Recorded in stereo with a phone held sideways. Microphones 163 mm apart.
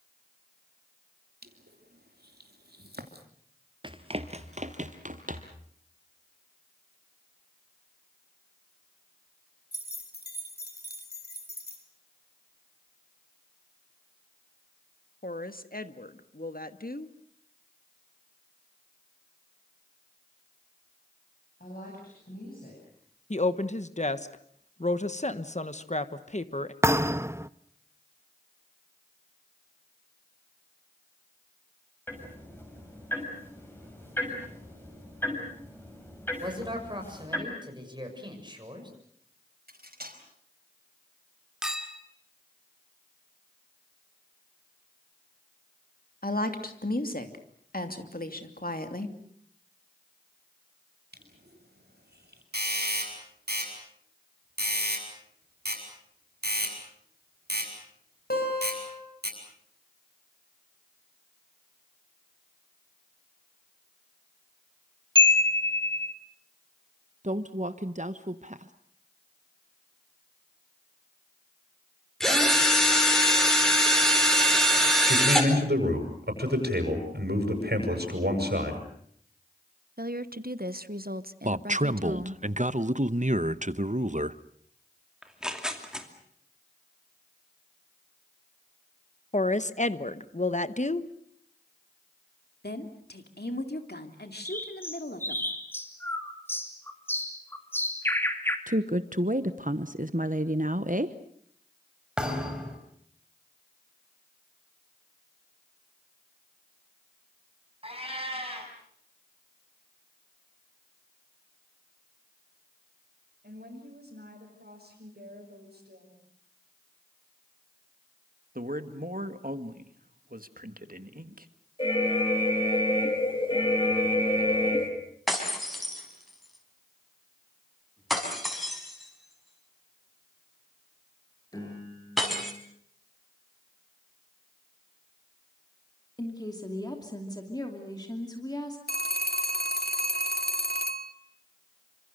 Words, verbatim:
Horace Edward. Will that do? I liked music. He opened his desk, wrote a sentence on a scrap of paper. Was it our proximity to these European shores? I liked the music, answered Felicia quietly. Don't walk in doubtful paths. She came into the room, up to the table, and moved the pamphlets to one side. Failure to do this results in Bob trembled tone. And got a little nearer to the ruler. Horace Edward, will that do? Then take aim with your gun and shoot in the middle of them. Too good to wait upon us is my lady now, eh? And when he was nigh the cross, he bare abode still. The word more only was printed in ink. In case of the absence of near relations, we ask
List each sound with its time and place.
1.4 s crushing: 75° right (ahead or behind), 2.5 m
3.8 s running footsteps: 30° right (ahead or behind), 1.4 m; by 5.6 s 55° right (ahead or behind), 2.5 m
9.7 s keys jangling: 75° left (ahead or behind), 4 m
15.2 s a woman speaking: 60° left (ahead or behind), 1.4 m
21.6 s a woman speaking: 60° left (ahead or behind), 9 m
23.3 s a woman speaking: 45° left (ahead or behind), 1.2 m
26.8 s a thud: 15° right (ahead or behind), 0.5 m
32.1 s ticking: 15° left (ahead or behind), 6.5 m
36.4 s a man speaking: 30° right (ahead or behind), 6.5 m
39.7 s cutlery clinking: 70° right (ahead or behind), 4.5 m
41.6 s a clink: 5° right (ahead or behind), 2.5 m
46.2 s a woman speaking: 60° left (ahead or behind), 2.5 m
51.1 s crushing: 90° right, 6.5 m
52.5 s a doorbell: 80° right, 8 m
58.3 s a guitar: 75° left (ahead or behind), 7 m
65.2 s a chime: 30° right (ahead or behind), 3 m
67.2 s a woman speaking: 45° right (ahead or behind), 0.8 m
72.2 s a drill: centre (ahead or behind), 4.5 m
75.1 s a man speaking: 80° right, 7.5 m
80.0 s a woman speaking: 65° right (ahead or behind), 1.1 m
81.4 s a man speaking: 45° right (ahead or behind), 0.8 m
85.2 s tearing paper: 5° right (ahead or behind), 2.5 m
89.3 s a woman speaking: 45° left (ahead or behind), 1.0 m
92.6 s a woman speaking: 80° left, 2.5 m
94.5 s a bird: 15° left (ahead or behind), 3 m
98.7 s a woman speaking: 55° right (ahead or behind), 1.0 m
102.2 s a thud: 5° right (ahead or behind), 4 m
107.8 s a cat meowing: 35° right (ahead or behind), 5.5 m
113.4 s a woman speaking: 75° right (ahead or behind), 5.5 m
118.5 s a man speaking: 60° right (ahead or behind), 1.7 m
121.8 s an alarm: 30° left (ahead or behind), 3.5 m
125.3 s breaking glass: centre (ahead or behind), 5 m
131.5 s a piano: 20° left (ahead or behind), 9 m
136.2 s a woman speaking: 25° left (ahead or behind), 2.5 m
138.9 s a phone ringing: 75° left (ahead or behind), 1.6 m